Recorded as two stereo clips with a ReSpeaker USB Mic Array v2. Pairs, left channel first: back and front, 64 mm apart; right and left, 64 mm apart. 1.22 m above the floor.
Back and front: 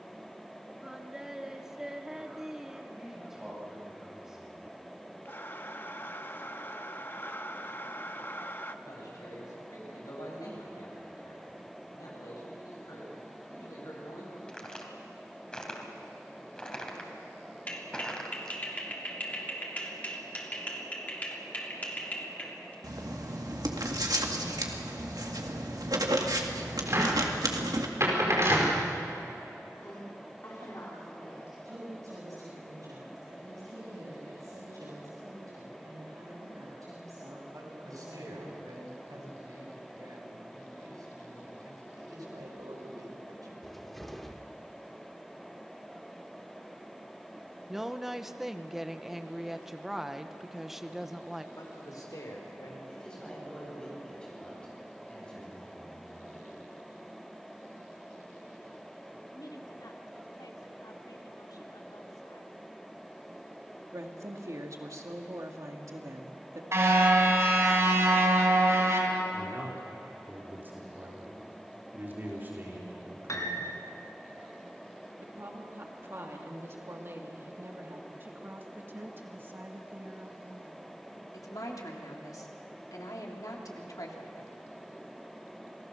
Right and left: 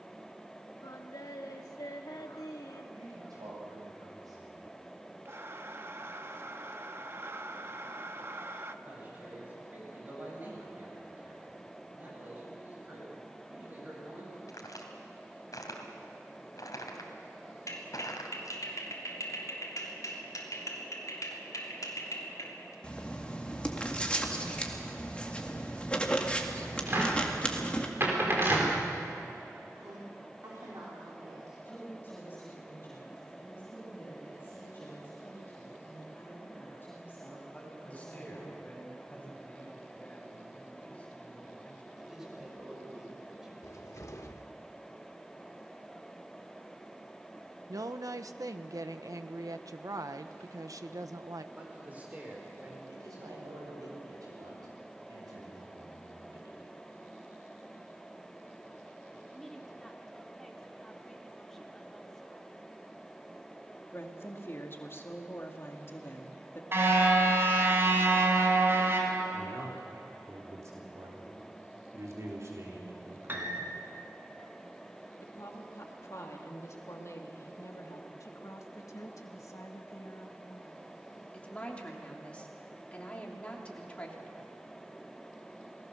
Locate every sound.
0.8 s singing: 85° right, 1.6 m
2.9 s a man speaking: 80° left, 8.5 m
5.2 s breathing: 130° left, 0.8 m
8.8 s a man speaking: 150° left, 8.5 m
14.5 s a crack: 105° right, 3 m
17.7 s a clap: 115° right, 3 m
22.8 s writing: 15° right, 2 m
26.9 s a cupboard door: 40° left, 4.5 m
29.8 s a woman speaking: 130° left, 4 m
31.6 s a woman speaking: 20° right, 7 m
37.5 s a man speaking: 20° right, 8.5 m
41.9 s a man speaking: 10° left, 5.5 m
43.6 s a cupboard door: 95° right, 1.2 m
47.7 s a woman speaking: 85° left, 1.0 m
51.5 s a man speaking: 155° left, 5 m
52.9 s a man speaking: 100° left, 9 m
59.3 s a woman speaking: 175° right, 2.5 m
63.9 s a woman speaking: 40° right, 2 m
66.7 s a car horn: 40° left, 3.5 m
69.3 s a man speaking: 55° left, 3.5 m
73.3 s a piano: 145° left, 3 m
75.2 s a woman speaking: 50° right, 3 m
78.2 s a woman speaking: 60° right, 2 m
81.3 s a woman speaking: 160° right, 3 m